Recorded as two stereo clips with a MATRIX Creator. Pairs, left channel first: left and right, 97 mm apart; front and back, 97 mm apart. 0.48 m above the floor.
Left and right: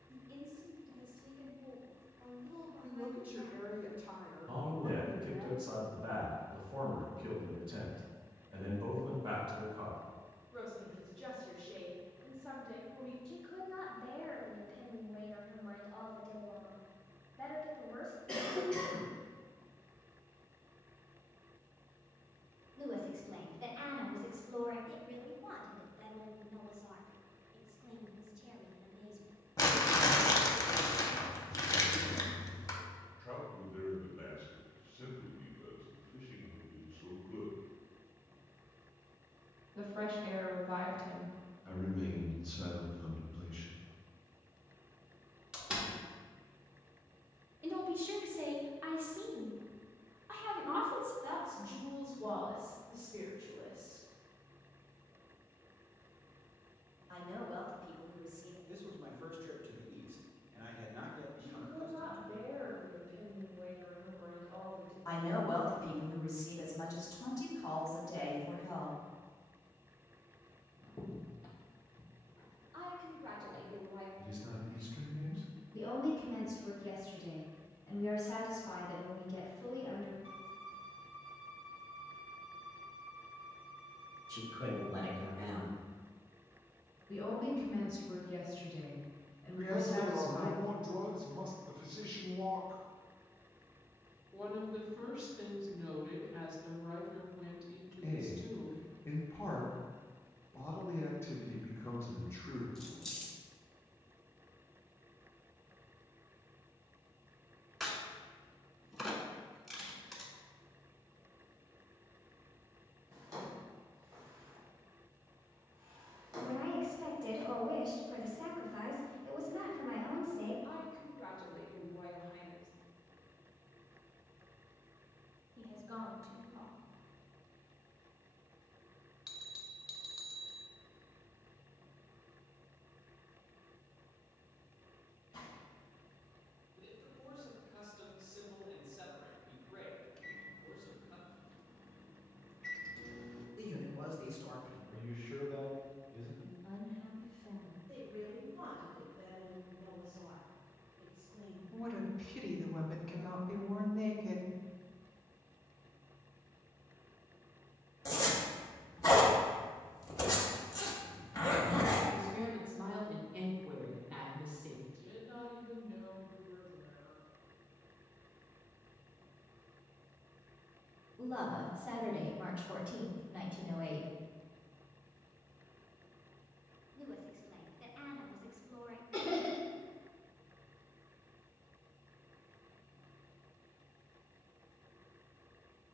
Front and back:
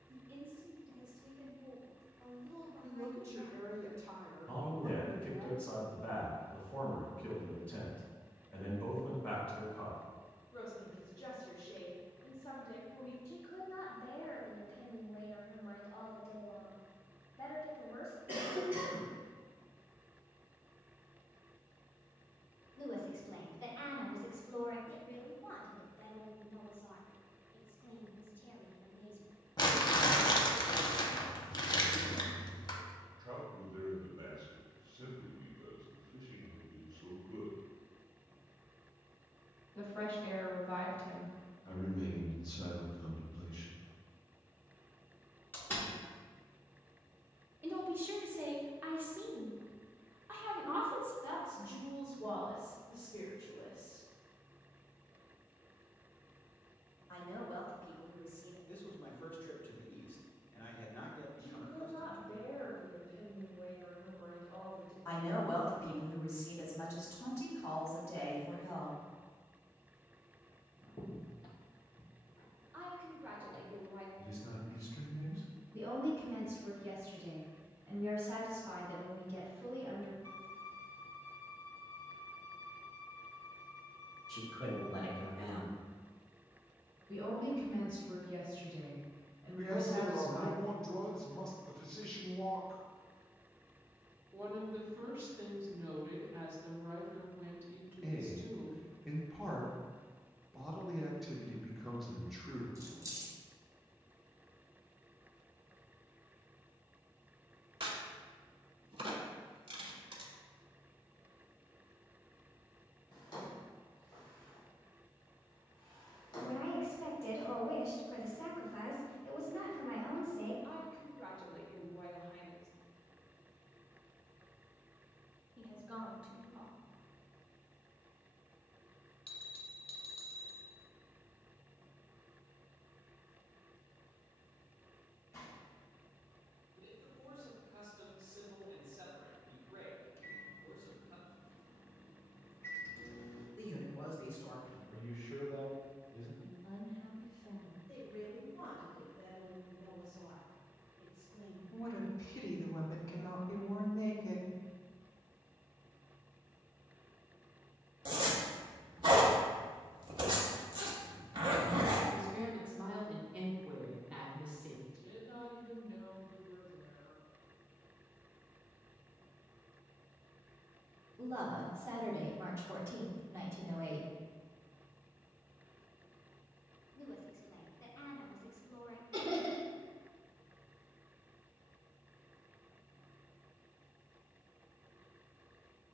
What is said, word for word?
the instinct to mistake an old, a little Look behind at your man. very attire. Mom and What are Dad you kicked her then? inside the bag, the former you killed in the tent, and then both went back to their car. Roastbeef is just your shape. And some day we'll be. She could not bear the impending weight on her mind all the day long. Better get the worst of it out. Louis explained that Anna was exploring. It really wanted it, that old Noah's Ark, exclaimed Miss Terry in amazement. Trout were there in the basket simply because the fishing had been so good. The fresh air revived him. I remained in silent contemplation. And don't be sure to say, I seen. I haven't often. S- That's Jules Wallace, the spiritualist. I know wealthy people who receive it. This was my first trip to the East, and I had not yet She become could accustomed to not it. bear the impending weight on her mind all the day. I know wealthy people who receive as much as twenty calls a day for help. I congratulate you, Roy. These not Easter names? We only commenced work yesterday, and we are satisfied that when we get fully under... She couldn't let it go down. We only commenced work yesterday, and we are Professor, there are no satisfied... more drugs. Must the physician walk? One of the first things noted as the writer went into A. his tomb. In part, bodily activity becomes an intruder. When I expected or wished for the sacrifice, it was not for my own sake. I congratulate you, Royal Highness. He has gone too far. But if the force of custom, simple and separate, be great, the force of custom... The unit was the Scorpion. Are you sure that isn't an unhappy family? They really wanted it, that old Noah's Ark, exclaimed. What a pity the weapon cannot be worn naked. Miss Fairman smiled in inquiry at Miss Sadie. Did not even know you were there. Lubbock, Saturday, March fourteenth, nineteen oh eight. Louis explained that Anna was exploring...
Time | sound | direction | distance
0.1 | a woman speaking | 135° right | 0.9 m
2.8 | a woman speaking | 150° right | 1.0 m
4.5 | a man speaking | 75° right | 1.6 m
10.5 | a woman speaking | 5° right | 0.7 m
13.2 | a woman speaking | 15° left | 0.7 m
18.3 | a cough | 155° left | 1.3 m
22.8 | a woman speaking | 45° right | 2.0 m
24.9 | a woman speaking | 15° right | 0.8 m
29.6 | crumpling | 40° left | 0.5 m
33.2 | a man speaking | 155° left | 1.3 m
39.8 | a woman speaking | 70° right | 1.8 m
41.6 | a man speaking | 5° right | 1.2 m
45.5 | a door slam | 25° right | 0.9 m
47.6 | a woman speaking | 135° right | 0.8 m
51.2 | a woman speaking | 35° right | 1.4 m
57.1 | a woman speaking | 60° right | 1.4 m
58.7 | a man speaking | 50° right | 0.7 m
61.4 | a woman speaking | 25° right | 1.2 m
65.0 | a woman speaking | 55° left | 1.2 m
70.8 | a crack | 40° left | 0.6 m
72.7 | a woman speaking | 115° right | 1.1 m
74.2 | a man speaking | 50° right | 1.7 m
75.7 | a woman speaking | 125° left | 1.4 m
80.2 | a violin | 60° right | 1.5 m
84.3 | a man speaking | 85° right | 1.2 m
87.1 | a woman speaking | 130° left | 1.5 m
89.6 | a man speaking | 85° right | 1.4 m
94.3 | a woman speaking | 160° right | 1.0 m
98.0 | a man speaking | 90° left | 0.8 m
102.8 | keys jangling | 170° left | 0.6 m
107.8 | a crack | straight behind | 0.8 m
113.1 | a drawer | 40° right | 1.6 m
116.4 | a woman speaking | 50° right | 2.0 m
120.6 | a woman speaking | 80° left | 1.3 m
125.6 | a woman speaking | 115° right | 0.8 m
129.3 | a bell | 5° right | 0.5 m
135.3 | a gunshot | 60° left | 1.1 m
136.8 | a man speaking | 170° left | 1.3 m
140.2 | a microwave | 15° left | 0.5 m
143.6 | a man speaking | 50° right | 1.7 m
144.9 | a man speaking | 15° left | 1.5 m
146.4 | a woman speaking | 15° left | 1.2 m
147.9 | a woman speaking | 50° right | 1.7 m
151.7 | a woman speaking | straight ahead | 0.8 m
158.1 | a zipper | 145° left | 0.8 m
162.1 | a man speaking | 135° right | 0.8 m
164.9 | a woman speaking | 40° right | 1.9 m
171.2 | a woman speaking | 155° right | 0.9 m
176.9 | a woman speaking | 10° right | 0.8 m
179.1 | laughter | 170° left | 1.1 m